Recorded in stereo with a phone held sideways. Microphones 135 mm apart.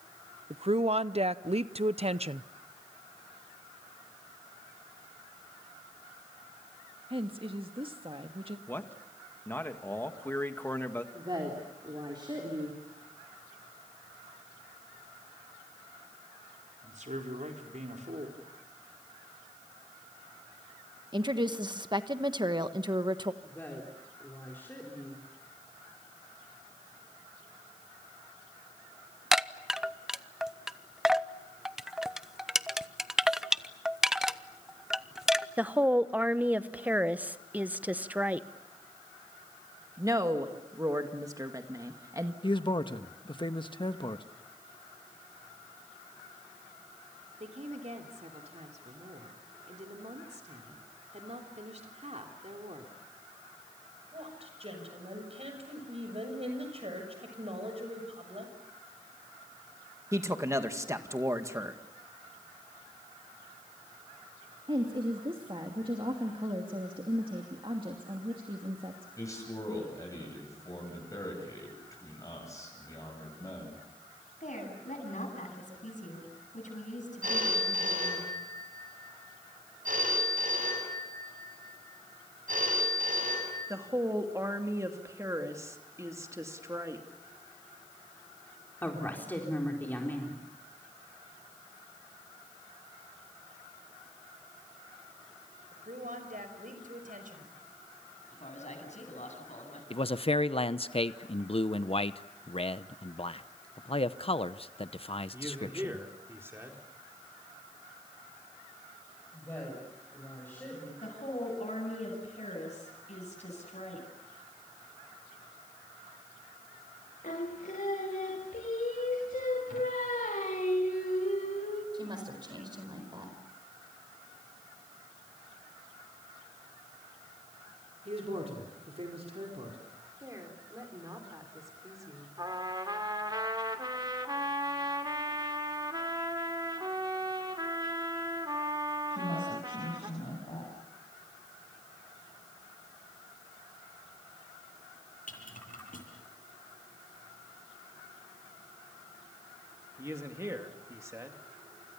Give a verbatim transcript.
The crew on deck leaped to attention. Hence, it is this side which... What? Not at all? Queried Coroner, but... But why should he? And serve you right for being a fool. Introduce the suspected material into a retort. But why should he? The whole army of Paris is to strike. No, roared Mister Redmayne, and... He is Barton, the famous Ted Barton. They came again several times for more, and in a moment's time had not finished half their work. What, gentlemen, can't we even in the church acknowledge a republic? He took another step towards her. Hence, it is this side which is often colored so as to imitate the objects on which these insects... This swirl eddied and formed a barricade between us and the armored men. There, let not that species, which we used to be... The whole army of Paris is to strike. Arrested, murmured the young man. On deck leaped to attention. As far as I can see, the loss was all right. It was a fairy landscape in blue and white, red and black, a play of colors that defies he description. Here, he said. But why should we? The whole army of Paris is to strike. I'm gonna be surprised. She must have changed him like that. He is Barton, the famous Ted Barton. There, let not that displease you. He must have changed him like that. He isn't here, he said.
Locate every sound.
0.5 s a woman speaking: 50° right (ahead or behind), 0.7 m
7.1 s a woman speaking: 45° right (ahead or behind), 1.5 m
8.7 s a man speaking: 15° left (ahead or behind), 1.8 m
11.1 s a woman speaking: 35° right (ahead or behind), 3.5 m
16.8 s a man speaking: 65° right (ahead or behind), 4 m
21.1 s a woman speaking: 35° right (ahead or behind), 1.3 m
23.4 s a woman speaking: 15° left (ahead or behind), 4 m
29.3 s a chime: 5° right (ahead or behind), 0.7 m
35.6 s a woman speaking: 10° right (ahead or behind), 0.9 m
40.0 s a woman speaking: 25° right (ahead or behind), 1.7 m
42.4 s a man speaking: 35° left (ahead or behind), 1.2 m
47.4 s a woman speaking: 55° right (ahead or behind), 3 m
54.1 s a woman speaking: 45° right (ahead or behind), 7.5 m
60.1 s a man speaking: 20° right (ahead or behind), 2.0 m
64.7 s a woman speaking: 40° right (ahead or behind), 2.5 m
69.2 s a man speaking: 25° left (ahead or behind), 9.5 m
74.4 s a woman speaking: 65° left (ahead or behind), 9.5 m
77.2 s a phone ringing: 85° right, 7 m
83.7 s a woman speaking: 20° right (ahead or behind), 2.5 m
88.8 s a woman speaking: 15° left (ahead or behind), 4 m
95.7 s a woman speaking: 85° right, 5 m
98.3 s a man speaking: 60° left (ahead or behind), 8.5 m
99.9 s a man speaking: 45° left (ahead or behind), 0.7 m
105.3 s a man speaking: 20° right (ahead or behind), 4 m
109.3 s a woman speaking: 15° left (ahead or behind), 7.5 m
111.0 s a woman speaking: 55° left (ahead or behind), 9 m
117.2 s singing: 70° left (ahead or behind), 2.5 m
121.9 s a woman speaking: 35° right (ahead or behind), 4.5 m
128.1 s a man speaking: 50° right (ahead or behind), 5 m
130.2 s a woman speaking: 25° right (ahead or behind), 5 m
132.4 s a trumpet: 30° right (ahead or behind), 2 m
139.1 s a woman speaking: 45° left (ahead or behind), 8 m
145.3 s a rattle: 75° left (ahead or behind), 7.5 m
150.0 s a man speaking: 20° right (ahead or behind), 2.5 m